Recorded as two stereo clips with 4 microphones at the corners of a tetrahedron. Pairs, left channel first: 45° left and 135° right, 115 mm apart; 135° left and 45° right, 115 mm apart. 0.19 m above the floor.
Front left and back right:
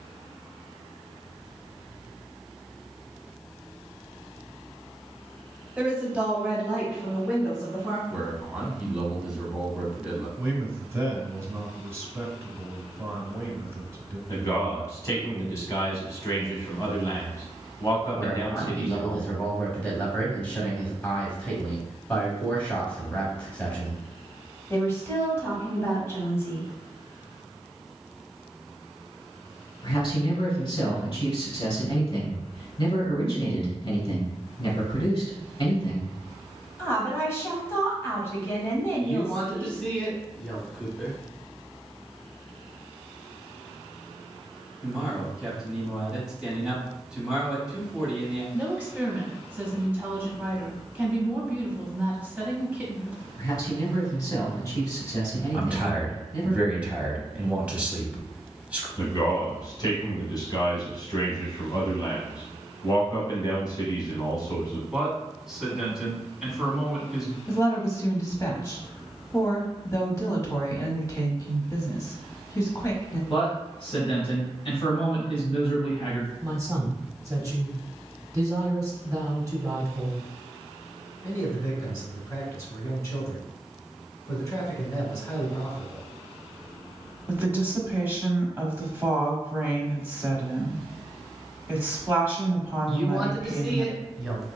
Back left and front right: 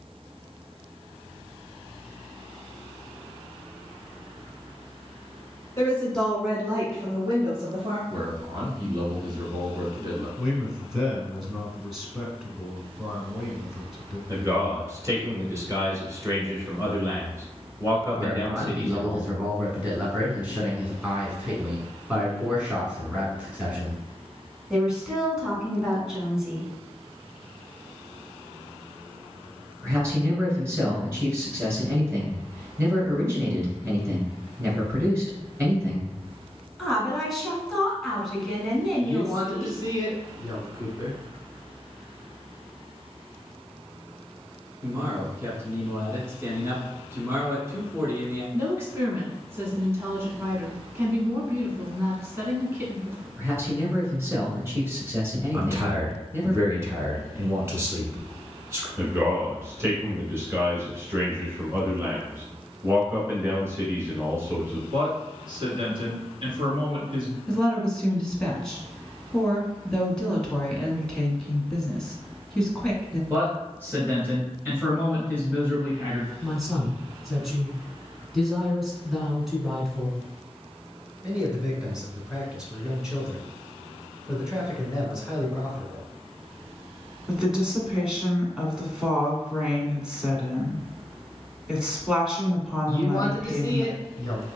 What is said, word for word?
There is a dull red light from the windows of the farm. Whereupon he leveled his revolver at the diddler. Weymouth then was not the respectable farm Weymouth of today. The gods, taking the disguise of strangers from other lands, walk up and down cities. He leveled his revolver at the dead leopard and, shutting his eyes tightly, fired four shots in rapid succession. They were still talking about Jonesy. Perhaps he never of himself achieved success in anything, never originated anything, never produced anything. Ah, but I shall thaw out again, and then you'll see. You wanted to see it, yelled Cooper. Tomorrow, Captain Nemo added, standing up. Tomorrow at two forty in the afternoon. No experiment, says an intelligent writer, can be more beautiful than that of setting a kitten. Perhaps he never of himself achieved success in anything. I'm tired, never. Very tired, and want to sleep. The gods, taking the disguise of strangers from other lands, walk up and down cities in all sorts of... But, said Denton, and for a moment his... His letter was soon dispatched, for, though dilatory at advocating keen business, he was quick and... But, said Denton, and for a moment his miserably haggard... My son, said she, desirest thou to ride forth? Many of the victims of the practice were young children, for the traffic in them was highly profitable. With the dissipation of the fog, rain had set in. It's splashing upon you the wanted to see it, yelled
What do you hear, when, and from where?
5.8 s a woman speaking: 155° left, 1.0 m; by 8.0 s 55° right, 1.8 m
8.1 s a man speaking: 55° right, 1.4 m
10.4 s a man speaking: 130° right, 1.0 m
14.3 s a man speaking: straight ahead, 1.3 m
18.2 s a man speaking: straight ahead, 1.0 m
24.7 s a woman speaking: 30° left, 1.2 m
29.8 s a man speaking: 10° left, 2.0 m
36.8 s a woman speaking: 45° left, 1.3 m
39.0 s a man speaking: 30° right, 1.2 m
44.8 s a man speaking: 60° right, 1.6 m
48.5 s a woman speaking: 80° right, 1.1 m
53.4 s a man speaking: 5° left, 1.2 m
55.5 s a man speaking: 70° right, 1.0 m
59.0 s a man speaking: 10° left, 1.3 m
64.9 s a man speaking: 50° right, 1.7 m
67.5 s a woman speaking: 60° left, 1.1 m
73.3 s a man speaking: 20° left, 1.5 m
76.4 s a man speaking: 135° right, 1.2 m
81.2 s a man speaking: 25° left, 1.0 m
87.3 s a woman speaking: 115° right, 1.0 m
92.9 s a man speaking: 140° left, 1.1 m